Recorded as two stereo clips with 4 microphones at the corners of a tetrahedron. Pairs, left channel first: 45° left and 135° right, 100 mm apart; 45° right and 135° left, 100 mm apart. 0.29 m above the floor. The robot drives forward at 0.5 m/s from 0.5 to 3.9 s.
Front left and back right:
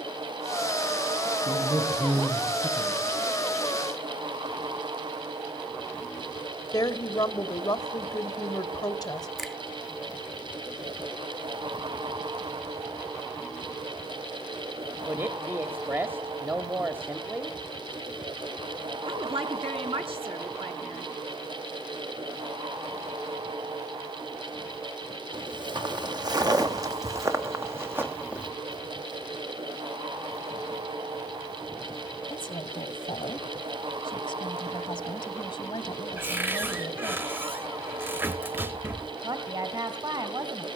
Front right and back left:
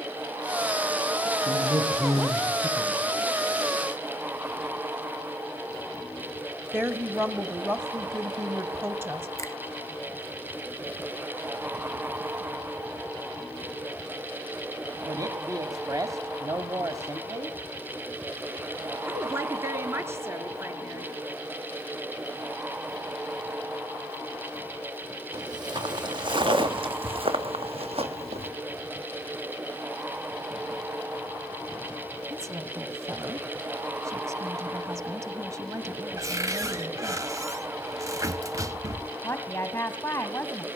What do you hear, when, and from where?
1.4 s a man speaking: 170° right, 6.5 m
6.7 s a woman speaking: 80° left, 1.2 m
9.4 s a finger snap: 50° right, 0.9 m
15.1 s a man speaking: 165° left, 1.5 m
19.1 s a woman speaking: 160° right, 3.5 m
25.3 s footsteps: 175° right, 3 m; by 28.5 s 145° left, 2 m
32.3 s a woman speaking: 80° left, 2.5 m
36.2 s a cupboard door: 165° left, 0.8 m
39.2 s a woman speaking: 110° right, 2 m